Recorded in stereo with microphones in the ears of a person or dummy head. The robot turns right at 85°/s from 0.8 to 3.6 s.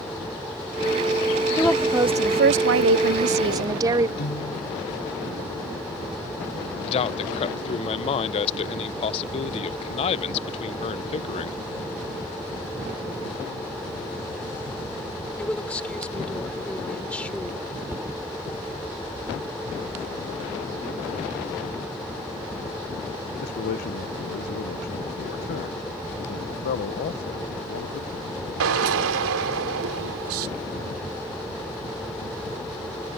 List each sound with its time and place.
1.6 s a woman speaking: 165° left; by 4.1 s 20° right
4.2 s a piano: 55° left (ahead or behind)
6.8 s a man speaking: 30° left (ahead or behind)
15.4 s a woman speaking: 10° left (ahead or behind)
17.9 s a thud: 10° right (ahead or behind)
23.4 s a man speaking: 50° left (ahead or behind)
28.6 s a drill: 75° right (ahead or behind)